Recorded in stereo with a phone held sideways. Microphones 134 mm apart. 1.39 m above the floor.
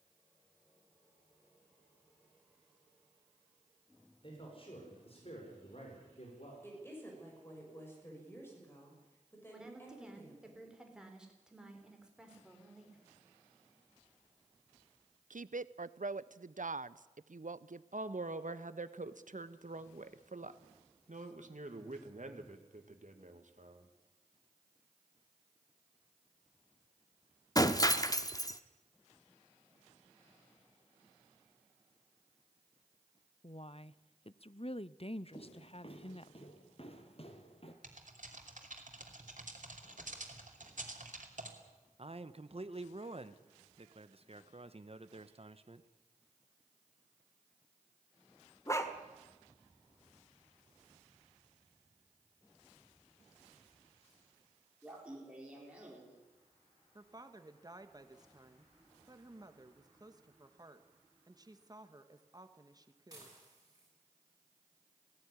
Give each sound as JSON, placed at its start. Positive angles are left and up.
{"t": 4.2, "sound": "a man speaking", "side_deg": 40, "distance_m": 5.5}
{"t": 6.6, "sound": "a woman speaking", "side_deg": 15, "distance_m": 5.5}
{"t": 9.5, "sound": "a woman speaking", "side_deg": -5, "distance_m": 4.0}
{"t": 15.3, "sound": "a woman speaking", "side_deg": -80, "distance_m": 0.6}
{"t": 17.9, "sound": "a woman speaking", "side_deg": -80, "distance_m": 1.1}
{"t": 21.1, "sound": "a man speaking", "side_deg": -70, "distance_m": 2.0}
{"t": 27.6, "sound": "breaking glass", "side_deg": 30, "distance_m": 1.0}
{"t": 33.4, "sound": "a woman speaking", "side_deg": 50, "distance_m": 0.5}
{"t": 35.3, "sound": "footsteps", "side_deg": 40, "distance_m": 1.8}
{"t": 37.8, "sound": "typing on a keyboard", "side_deg": -80, "distance_m": 3.0}
{"t": 42.0, "sound": "a man speaking", "side_deg": -50, "distance_m": 1.0}
{"t": 48.7, "sound": "a dog barking", "side_deg": 25, "distance_m": 1.8}
{"t": 54.8, "sound": "laughter", "side_deg": -10, "distance_m": 4.5}
{"t": 57.0, "sound": "a woman speaking", "side_deg": -30, "distance_m": 1.5}
{"t": 63.1, "sound": "dishes clattering", "side_deg": -30, "distance_m": 9.0}